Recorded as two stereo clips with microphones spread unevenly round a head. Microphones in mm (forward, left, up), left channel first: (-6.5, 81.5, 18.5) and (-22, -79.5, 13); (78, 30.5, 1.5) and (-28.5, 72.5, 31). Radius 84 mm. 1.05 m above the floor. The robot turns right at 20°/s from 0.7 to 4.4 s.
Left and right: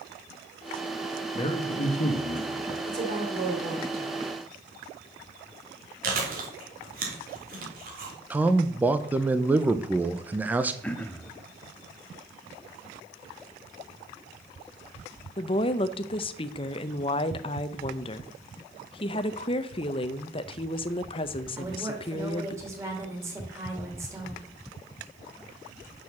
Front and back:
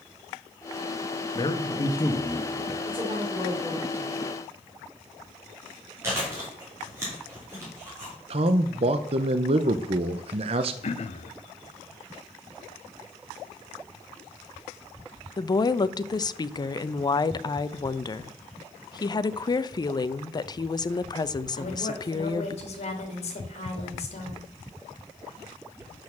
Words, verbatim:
Tom bought them in Liverpool and asked. The boy looked at the speaker in wide-eyed wonder. He had a queer feeling that he was in the presence of a superior being. Rather than sit idle and stone.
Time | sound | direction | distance
1.4 | a man speaking | 25° left | 1.2 m
2.9 | a woman speaking | 145° right | 3 m
6.0 | chewing | 125° right | 3 m
8.3 | a man speaking | 170° right | 0.5 m
10.8 | throat clearing | 5° left | 0.7 m
15.4 | a woman speaking | 25° left | 0.6 m
21.6 | a woman speaking | 20° right | 2.5 m